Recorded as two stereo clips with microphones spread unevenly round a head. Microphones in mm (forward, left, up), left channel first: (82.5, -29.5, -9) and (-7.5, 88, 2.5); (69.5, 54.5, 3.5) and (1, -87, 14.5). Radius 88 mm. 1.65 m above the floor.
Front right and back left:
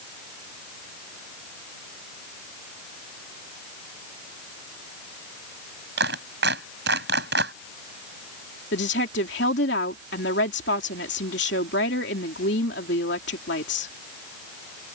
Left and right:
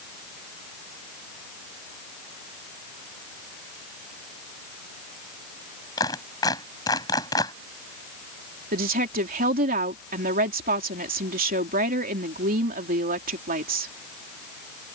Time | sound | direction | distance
6.0 | a clap | 135° left | ?
8.7 | a woman speaking | 85° right | ?